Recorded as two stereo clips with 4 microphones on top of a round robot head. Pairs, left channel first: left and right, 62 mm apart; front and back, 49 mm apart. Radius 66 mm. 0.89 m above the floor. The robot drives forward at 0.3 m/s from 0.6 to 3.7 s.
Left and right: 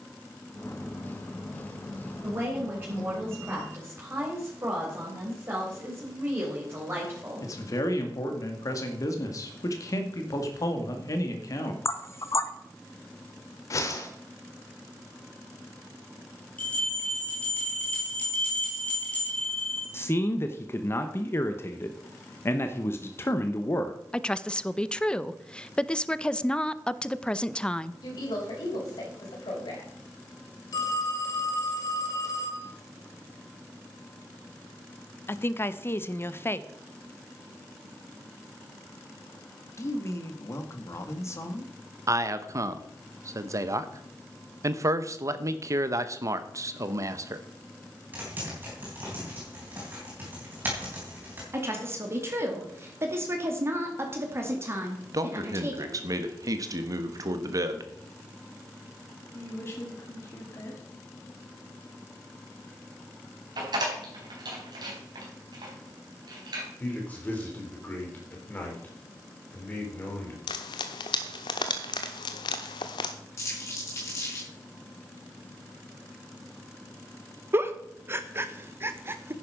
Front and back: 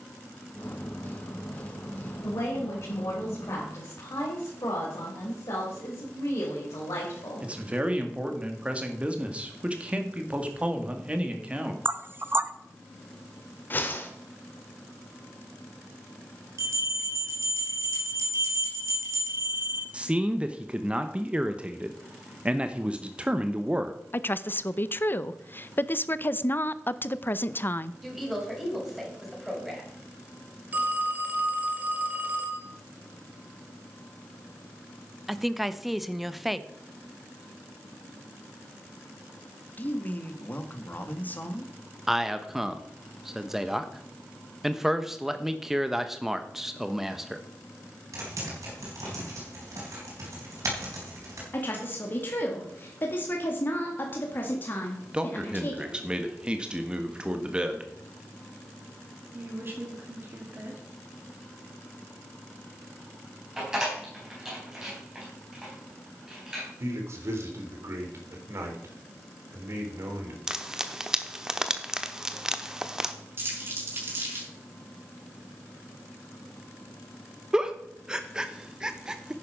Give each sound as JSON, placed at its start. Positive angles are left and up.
{"t": 2.2, "sound": "a woman speaking", "azimuth_deg": -30, "distance_m": 4.0}
{"t": 7.4, "sound": "a man speaking", "azimuth_deg": 120, "distance_m": 2.0}
{"t": 11.8, "sound": "knocking", "azimuth_deg": 140, "distance_m": 0.7}
{"t": 13.7, "sound": "a whoosh", "azimuth_deg": 50, "distance_m": 1.5}
{"t": 16.6, "sound": "a bell", "azimuth_deg": 165, "distance_m": 3.0}
{"t": 19.9, "sound": "a man speaking", "azimuth_deg": 125, "distance_m": 0.8}
{"t": 24.1, "sound": "a woman speaking", "azimuth_deg": 20, "distance_m": 0.7}
{"t": 28.0, "sound": "a woman speaking", "azimuth_deg": 95, "distance_m": 5.0}
{"t": 30.7, "sound": "a phone ringing", "azimuth_deg": 125, "distance_m": 2.0}
{"t": 35.3, "sound": "a woman speaking", "azimuth_deg": 95, "distance_m": 0.7}
{"t": 39.8, "sound": "a man speaking", "azimuth_deg": 50, "distance_m": 1.9}
{"t": 42.1, "sound": "a man speaking", "azimuth_deg": -95, "distance_m": 1.0}
{"t": 48.1, "sound": "typing on a keyboard", "azimuth_deg": -155, "distance_m": 4.0}
{"t": 51.5, "sound": "a woman speaking", "azimuth_deg": -45, "distance_m": 2.5}
{"t": 55.1, "sound": "a man speaking", "azimuth_deg": -105, "distance_m": 1.4}
{"t": 59.3, "sound": "a woman speaking", "azimuth_deg": 140, "distance_m": 2.5}
{"t": 63.6, "sound": "a door slam", "azimuth_deg": -100, "distance_m": 4.0}
{"t": 66.8, "sound": "a man speaking", "azimuth_deg": 160, "distance_m": 3.0}
{"t": 70.5, "sound": "frying", "azimuth_deg": 105, "distance_m": 0.9}
{"t": 73.4, "sound": "crumpling", "azimuth_deg": 145, "distance_m": 5.0}
{"t": 77.5, "sound": "a giggle", "azimuth_deg": -110, "distance_m": 1.1}